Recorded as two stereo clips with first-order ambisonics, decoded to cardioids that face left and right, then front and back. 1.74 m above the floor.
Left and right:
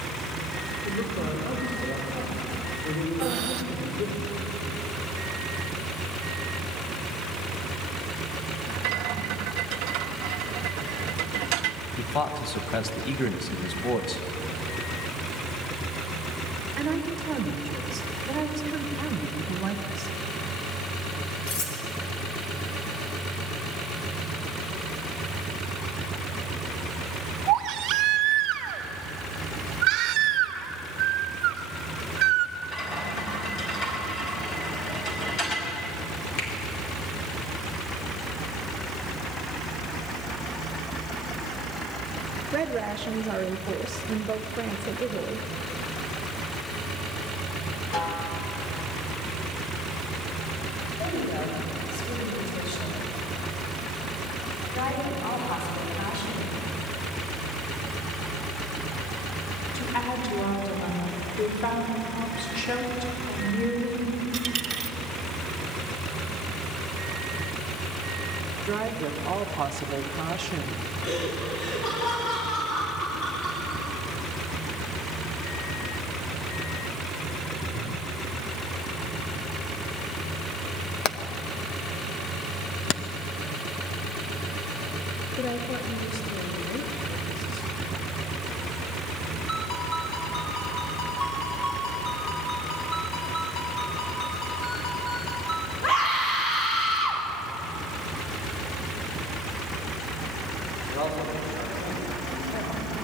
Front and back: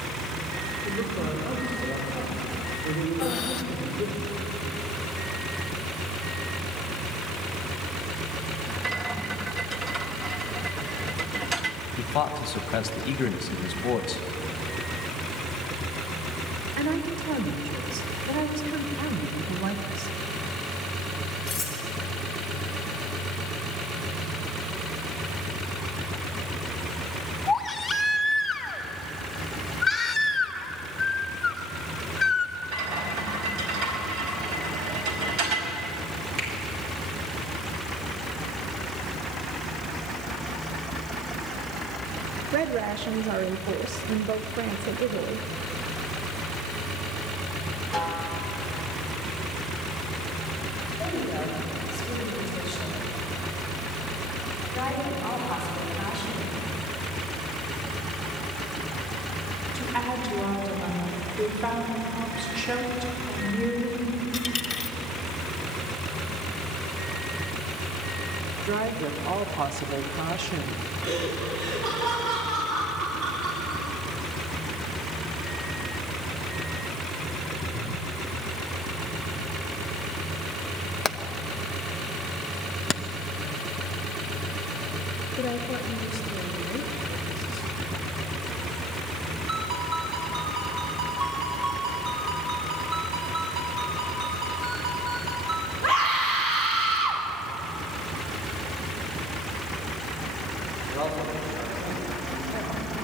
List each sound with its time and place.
0.8 s a man speaking: 115° left, 5 m
3.2 s breathing: 45° right, 0.9 m
8.7 s a rattle: 100° right, 0.7 m
12.0 s a man speaking: 35° left, 1.5 m
16.8 s a woman speaking: 160° right, 1.7 m
21.5 s cutlery clinking: 75° left, 5 m
27.5 s a baby crying: 70° right, 1.2 m
32.6 s a rattle: 145° left, 5.5 m
36.4 s a finger snap: 110° left, 5 m
42.5 s a woman speaking: 160° right, 0.6 m
47.9 s a snare drum: 100° left, 2 m
51.0 s a woman speaking: 75° left, 8 m
54.7 s a woman speaking: 70° left, 7 m
59.7 s a woman speaking: 110° left, 5 m
64.3 s a dropped coin: 40° right, 1.6 m
68.6 s a woman speaking: 155° right, 1.2 m
71.0 s laughter: 125° left, 6.5 m
77.7 s breathing: 85° left, 4 m
81.0 s hammering: 65° left, 0.6 m
85.4 s a woman speaking: 65° left, 1.3 m
89.5 s a ringtone: 125° left, 7.5 m
95.8 s a scream: 130° left, 6 m
100.8 s a man speaking: 100° left, 6 m